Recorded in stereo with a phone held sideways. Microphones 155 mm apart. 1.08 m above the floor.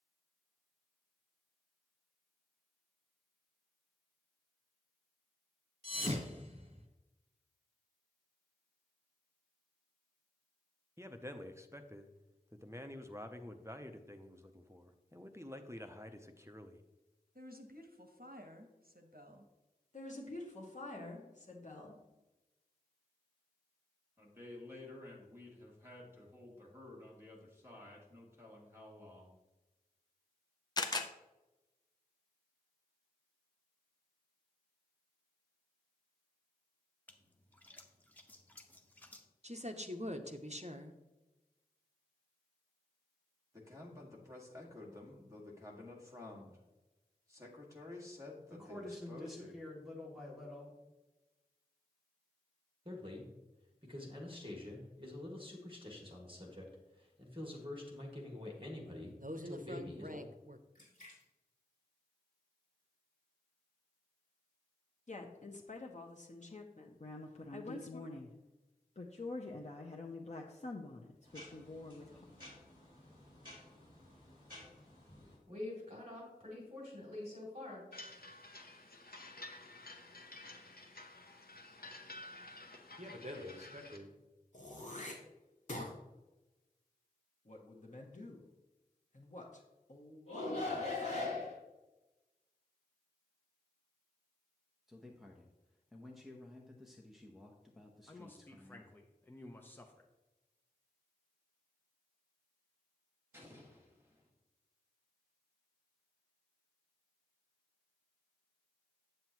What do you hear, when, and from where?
5.8 s a thud: 40° right (ahead or behind), 1.2 m
11.0 s a man speaking: 20° right (ahead or behind), 0.5 m
17.4 s a woman speaking: 75° right (ahead or behind), 1.0 m
19.9 s a woman speaking: 50° left (ahead or behind), 1.7 m
24.2 s a man speaking: 15° right (ahead or behind), 2.0 m
30.8 s a camera shutter: 25° left (ahead or behind), 0.5 m
37.1 s a splash: 10° left (ahead or behind), 0.7 m
39.4 s a woman speaking: 45° right (ahead or behind), 0.6 m
43.5 s a man speaking: 20° right (ahead or behind), 1.8 m
48.5 s a man speaking: centre (ahead or behind), 2 m
52.9 s a man speaking: 35° right (ahead or behind), 1.7 m
59.2 s a man speaking: 60° right (ahead or behind), 0.6 m
60.8 s a splash: 55° left (ahead or behind), 4 m
65.1 s a woman speaking: 50° left (ahead or behind), 1.1 m
67.0 s a woman speaking: 50° left (ahead or behind), 0.6 m
71.2 s ticking: 30° right (ahead or behind), 4 m
75.5 s a woman speaking: 40° right (ahead or behind), 3 m
77.9 s a chime: 80° left, 0.9 m
83.0 s a man speaking: 50° right (ahead or behind), 1.0 m
84.5 s throat clearing: 50° left (ahead or behind), 1.5 m
87.5 s a man speaking: 55° left (ahead or behind), 1.3 m
90.3 s a shout: 45° left (ahead or behind), 3.5 m
94.9 s a man speaking: centre (ahead or behind), 0.8 m
98.1 s a man speaking: 15° left (ahead or behind), 0.7 m
103.3 s an explosion: 15° right (ahead or behind), 1.6 m